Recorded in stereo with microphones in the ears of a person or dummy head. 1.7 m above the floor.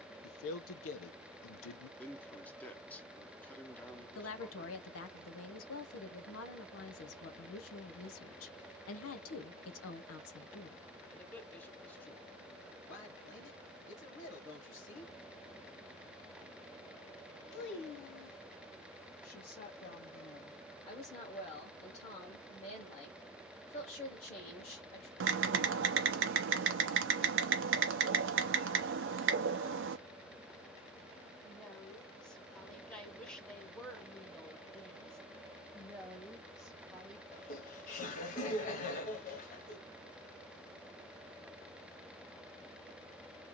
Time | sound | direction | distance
0.2 | a man speaking | 80° left | 0.6 m
2.0 | a man speaking | 5° left (ahead or behind) | 1.1 m
4.2 | a woman speaking | 85° left | 1.0 m
11.1 | a man speaking | 10° left (ahead or behind) | 1.3 m
12.9 | a man speaking | 70° left (ahead or behind) | 1.3 m
17.5 | a child speaking | 60° left (ahead or behind) | 1.2 m
19.2 | a woman speaking | 45° left (ahead or behind) | 1.1 m
20.9 | a woman speaking | 35° left (ahead or behind) | 1.5 m
25.2 | typing on a keyboard | 60° right (ahead or behind) | 0.6 m
31.4 | a woman speaking | centre (ahead or behind) | 1.4 m
35.7 | a woman speaking | 5° right (ahead or behind) | 0.8 m
37.3 | laughter | 45° left (ahead or behind) | 1.4 m